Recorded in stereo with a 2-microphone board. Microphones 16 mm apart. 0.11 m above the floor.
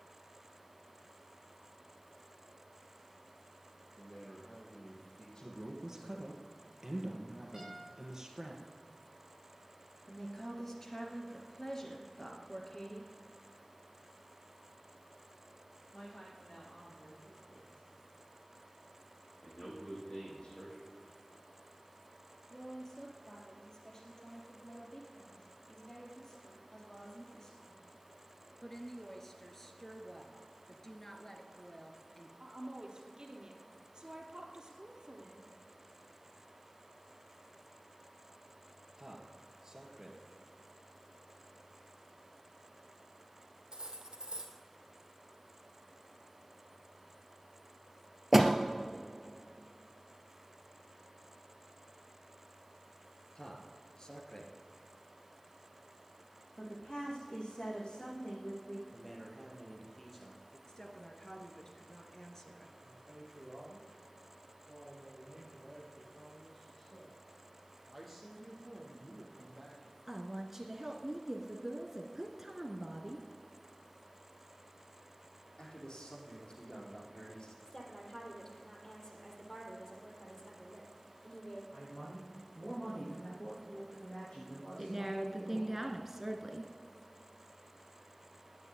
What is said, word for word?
So the rope was cut up and unraveled, and the strap. And they call this traveling for pleasure, thought poor Katie. My time from now on will be this. And no good thing is certain. Well, in Silk Valley, especially trying to blow a big one, is very peaceful as well as interesting. Put in the oysters, stir well, but do not let it boil. And I'm always forgetting it, so I popped a spoonful in. Ah, sacre. Ah, sacre. For the past is said of something with we... The manner happening in Pizza. Except when Arkady could not answer. I send you home, you will come back. I want you to help me give the girls a good time, Bobby. After this, something must be done about Mary's. Stefan Arkady could not answer as the barber was at work on his upper lip. And he made I money, more money than that work will imagine. It narrowed the thing down absurdly.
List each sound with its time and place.
4.0 s a man speaking: 55° left (ahead or behind), 4 m
5.4 s a man speaking: 40° right (ahead or behind), 2.5 m
7.5 s a guitar: centre (ahead or behind), 7 m
10.1 s a woman speaking: 30° left (ahead or behind), 2 m
15.9 s a woman speaking: 80° left, 6 m
19.4 s a man speaking: 75° left (ahead or behind), 6 m
22.5 s a woman speaking: 30° left (ahead or behind), 3 m
28.6 s a woman speaking: 20° left (ahead or behind), 1.7 m
32.4 s a woman speaking: 60° right (ahead or behind), 2.5 m
39.0 s a man speaking: 35° right (ahead or behind), 2.5 m
43.7 s cutlery clinking: 65° right (ahead or behind), 2.5 m
48.3 s a door slam: 20° right (ahead or behind), 1.5 m
53.4 s a man speaking: 45° left (ahead or behind), 2.5 m
56.6 s a woman speaking: 75° left (ahead or behind), 5 m
58.9 s a man speaking: 15° left (ahead or behind), 3.5 m
60.7 s a woman speaking: 40° left (ahead or behind), 1.9 m
62.8 s a man speaking: 25° left (ahead or behind), 5 m
67.9 s a man speaking: 5° left (ahead or behind), 3 m
70.1 s a woman speaking: 15° right (ahead or behind), 1.2 m
75.6 s a man speaking: 55° left (ahead or behind), 4.5 m
77.7 s a woman speaking: 40° left (ahead or behind), 3.5 m
81.7 s a man speaking: 75° left (ahead or behind), 5 m
84.8 s a woman speaking: 20° right (ahead or behind), 1.1 m